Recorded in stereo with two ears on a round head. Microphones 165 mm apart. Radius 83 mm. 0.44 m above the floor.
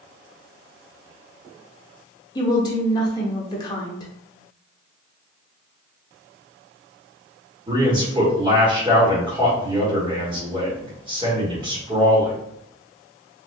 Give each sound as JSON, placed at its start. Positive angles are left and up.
{"t": 2.4, "sound": "a woman speaking", "side_deg": 20, "distance_m": 0.8}
{"t": 7.7, "sound": "a man speaking", "side_deg": -25, "distance_m": 1.3}